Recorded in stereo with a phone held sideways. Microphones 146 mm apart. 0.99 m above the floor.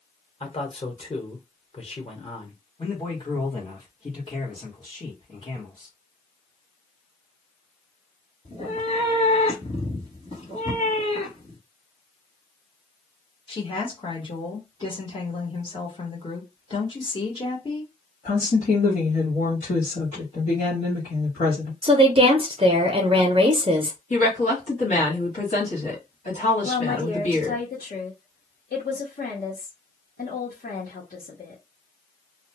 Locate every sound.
0.4 s a man speaking: 45° left (ahead or behind), 1.1 m
2.8 s a man speaking: 40° left (ahead or behind), 1.2 m
8.4 s a cat meowing: 45° left (ahead or behind), 1.6 m
13.5 s a woman speaking: 35° left (ahead or behind), 1.2 m
18.2 s a woman speaking: 60° left (ahead or behind), 1.2 m
21.8 s a woman speaking: 35° right (ahead or behind), 0.6 m
24.1 s a woman speaking: 50° left (ahead or behind), 1.5 m
26.6 s a woman speaking: 75° left (ahead or behind), 0.9 m